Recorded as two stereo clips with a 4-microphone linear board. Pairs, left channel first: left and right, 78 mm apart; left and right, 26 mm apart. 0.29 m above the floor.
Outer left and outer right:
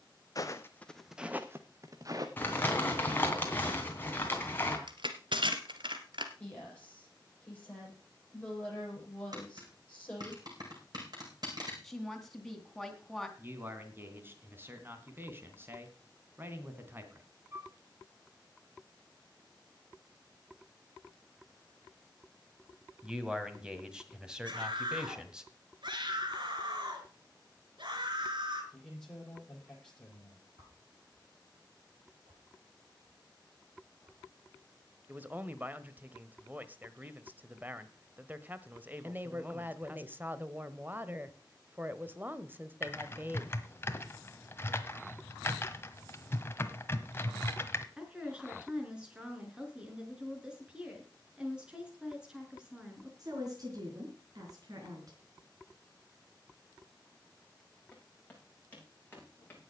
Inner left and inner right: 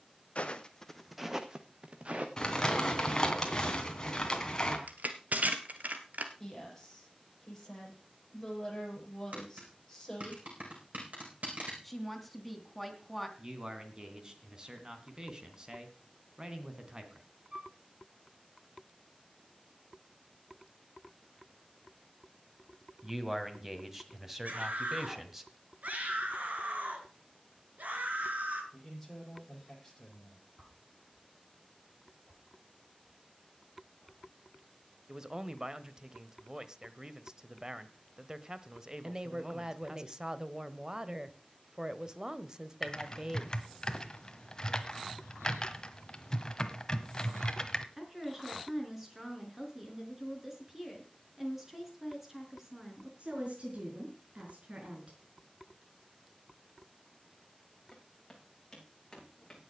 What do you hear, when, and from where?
0.3 s footsteps: 45° left (ahead or behind), 1.1 m; by 2.3 s 50° right (ahead or behind), 2.0 m
2.4 s crumpling: 25° left (ahead or behind), 3 m
4.9 s crushing: 85° right, 1.7 m
6.4 s a woman speaking: 15° left (ahead or behind), 9 m
9.3 s tapping: 60° right (ahead or behind), 8.5 m
11.8 s a woman speaking: centre (ahead or behind), 3 m
13.4 s a man speaking: 30° right (ahead or behind), 2.5 m
17.5 s a flute: 35° right (ahead or behind), 1.9 m
23.0 s a man speaking: 10° right (ahead or behind), 1.8 m
24.4 s a scream: 75° right (ahead or behind), 4.5 m
28.7 s a man speaking: 10° left (ahead or behind), 9.5 m
30.6 s a whoosh: 60° right (ahead or behind), 7.5 m
35.1 s a man speaking: 20° right (ahead or behind), 1.0 m
39.0 s a woman speaking: 25° right (ahead or behind), 1.0 m
42.8 s typing on a keyboard: 30° left (ahead or behind), 1.2 m
48.0 s a woman speaking: 10° right (ahead or behind), 4.5 m
53.2 s a woman speaking: 50° right (ahead or behind), 4.5 m
57.9 s footsteps: 20° left (ahead or behind), 8.5 m; by 59.6 s 25° left (ahead or behind), 8.5 m